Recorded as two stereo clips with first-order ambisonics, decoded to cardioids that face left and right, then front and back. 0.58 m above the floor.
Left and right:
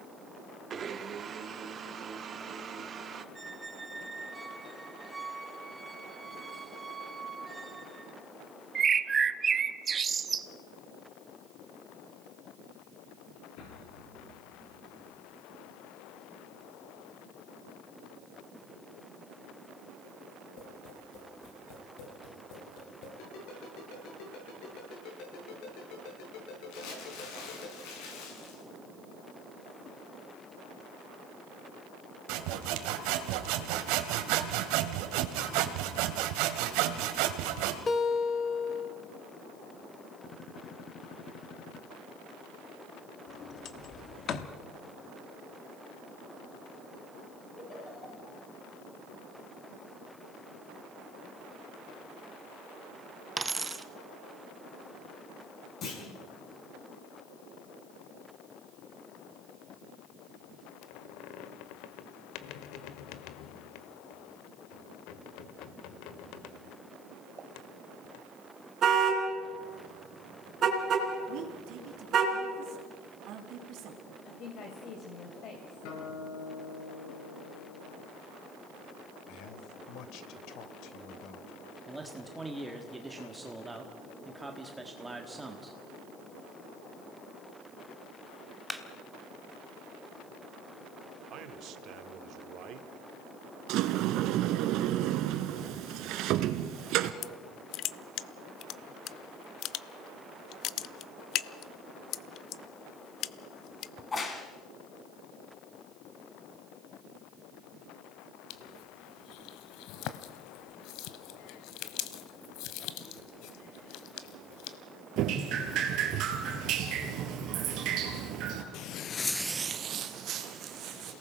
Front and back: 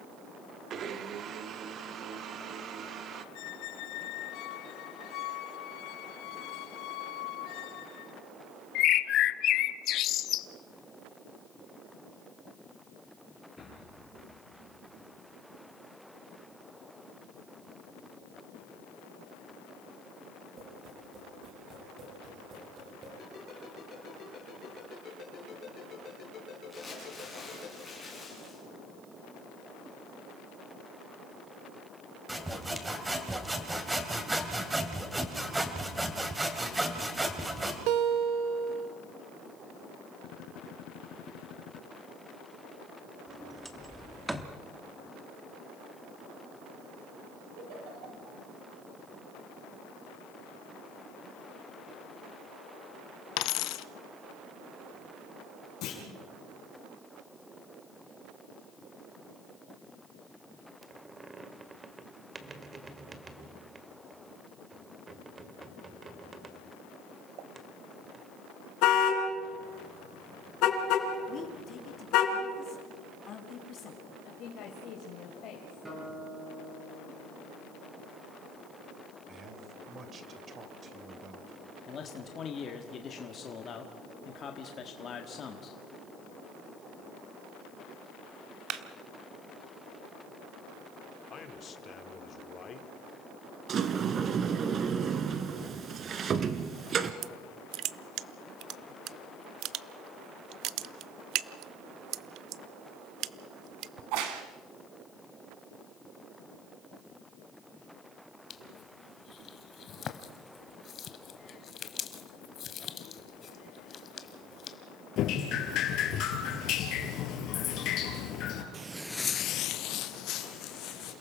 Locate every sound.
0.7 s a blender: 140° right, 0.8 m
3.4 s a squeak: 15° right, 0.5 m
8.8 s a bird: 30° right, 0.5 m
13.6 s an explosion: 75° left, 7 m
20.6 s tapping: 120° left, 8 m
23.2 s a ringtone: 70° left, 7.5 m
26.7 s crumpling: 80° left, 7.5 m
32.3 s sawing: 100° right, 1.8 m
37.9 s a guitar: 165° left, 2 m
40.2 s a gunshot: 35° left, 2.5 m
43.3 s a sliding door: 105° left, 1.1 m
47.6 s a giggle: 175° left, 9 m
53.4 s a dropped coin: 15° right, 0.8 m
55.8 s a clunk: 40° left, 6.5 m
60.8 s a squeak: 110° left, 1.4 m
67.4 s a pop: 155° right, 1.4 m
68.8 s a car horn: 30° right, 3.5 m
71.3 s a woman speaking: 55° right, 4 m
74.2 s a woman speaking: 50° left, 3 m
75.8 s a guitar: 100° left, 7 m
79.3 s a man speaking: 120° left, 1.9 m
81.9 s a man speaking: 20° right, 1.3 m
88.7 s a clap: straight behind, 1.2 m
91.3 s a man speaking: 55° right, 1.4 m
93.7 s a sliding door: 120° right, 1.1 m
97.2 s crushing: 140° left, 0.5 m
104.0 s a crack: 165° left, 2 m
108.5 s crushing: 60° left, 1.2 m
115.2 s dripping: 45° right, 2.5 m
118.7 s footsteps: 120° left, 0.9 m; by 121.1 s 40° right, 3 m